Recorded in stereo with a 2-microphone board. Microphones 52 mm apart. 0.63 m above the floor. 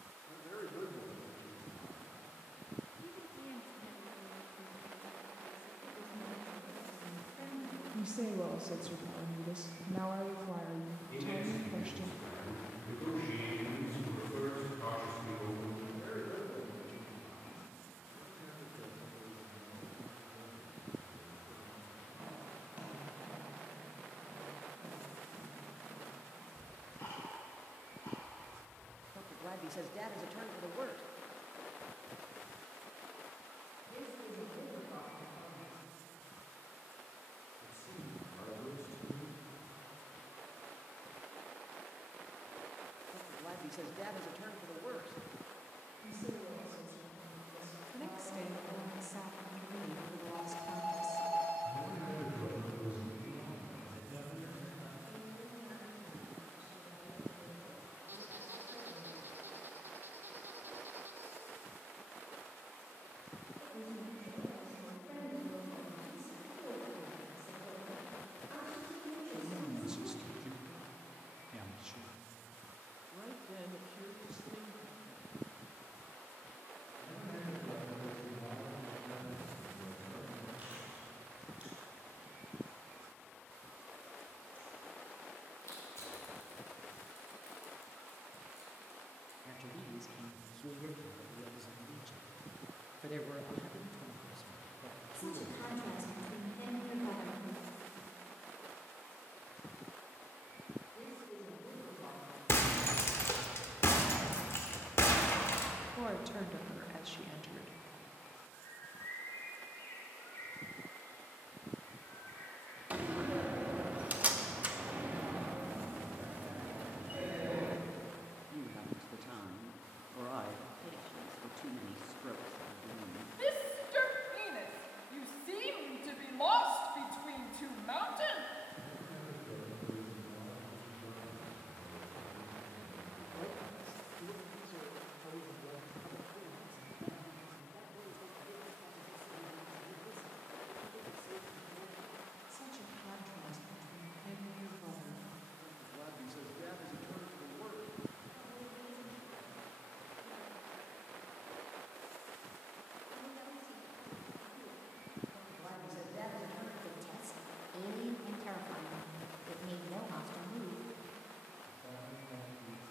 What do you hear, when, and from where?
0.3 s a man speaking: 55° left (ahead or behind), 1.3 m
3.0 s a woman speaking: 40° left (ahead or behind), 0.8 m
5.8 s a woman speaking: 20° left (ahead or behind), 2.5 m
7.9 s a woman speaking: 20° right (ahead or behind), 0.5 m
11.1 s a man speaking: 50° left (ahead or behind), 3 m
15.8 s a man speaking: 15° left (ahead or behind), 3 m
18.1 s a man speaking: 45° right (ahead or behind), 2 m
22.1 s tapping: 30° right (ahead or behind), 2 m
26.6 s ticking: 50° left (ahead or behind), 4.5 m
29.1 s a man speaking: 10° right (ahead or behind), 0.5 m
33.9 s a man speaking: 40° left (ahead or behind), 3 m
37.6 s a man speaking: 60° left (ahead or behind), 1.4 m
43.1 s a man speaking: 10° right (ahead or behind), 0.7 m
46.0 s a woman speaking: 50° right (ahead or behind), 2 m
47.9 s a woman speaking: 5° left (ahead or behind), 0.9 m
50.3 s a phone ringing: 15° left (ahead or behind), 3.5 m
51.6 s a man speaking: 25° right (ahead or behind), 4 m
53.2 s a man speaking: 25° right (ahead or behind), 4 m
55.0 s a woman speaking: 25° right (ahead or behind), 2.5 m
58.1 s a squeak: 45° right (ahead or behind), 0.9 m
63.6 s a woman speaking: 15° left (ahead or behind), 2.5 m
69.3 s a man speaking: 15° right (ahead or behind), 0.6 m
73.1 s a woman speaking: 15° right (ahead or behind), 0.6 m
77.0 s a man speaking: 45° left (ahead or behind), 4 m
80.6 s chewing: 20° right (ahead or behind), 3.5 m
85.6 s crushing: 65° left (ahead or behind), 2 m
89.4 s a man speaking: 5° left (ahead or behind), 0.7 m
95.1 s a woman speaking: 50° left (ahead or behind), 1.7 m
100.9 s a man speaking: 25° left (ahead or behind), 2.5 m
102.5 s breaking glass: 55° left (ahead or behind), 1.1 m
106.0 s a woman speaking: 5° right (ahead or behind), 0.7 m
108.5 s a bird: 70° left (ahead or behind), 1.3 m
112.9 s a door slam: 30° right (ahead or behind), 0.7 m
118.5 s a woman speaking: 15° right (ahead or behind), 0.6 m
123.4 s a shout: 25° left (ahead or behind), 0.9 m
128.8 s a man speaking: 40° left (ahead or behind), 3.5 m
133.3 s a man speaking: 30° left (ahead or behind), 1.2 m
136.3 s a man speaking: 40° right (ahead or behind), 1.1 m
142.5 s a woman speaking: centre (ahead or behind), 1.7 m
145.6 s a man speaking: 5° right (ahead or behind), 1.0 m
148.3 s a woman speaking: 25° right (ahead or behind), 2.0 m
153.1 s a woman speaking: 50° right (ahead or behind), 1.4 m
155.3 s a man speaking: 15° right (ahead or behind), 3.5 m
156.8 s a woman speaking: 5° right (ahead or behind), 0.9 m
161.7 s a man speaking: 10° right (ahead or behind), 2.5 m